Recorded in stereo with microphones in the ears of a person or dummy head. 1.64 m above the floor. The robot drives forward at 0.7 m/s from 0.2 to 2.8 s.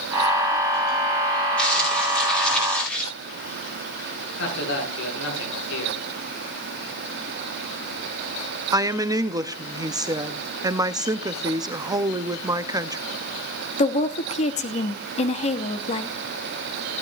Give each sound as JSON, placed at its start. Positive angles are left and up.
{"t": 1.6, "sound": "crumpling", "side_deg": 5, "distance_m": 9.5}
{"t": 4.4, "sound": "a man speaking", "side_deg": 75, "distance_m": 6.0}
{"t": 8.7, "sound": "a woman speaking", "side_deg": -20, "distance_m": 0.7}
{"t": 13.8, "sound": "a woman speaking", "side_deg": 35, "distance_m": 1.1}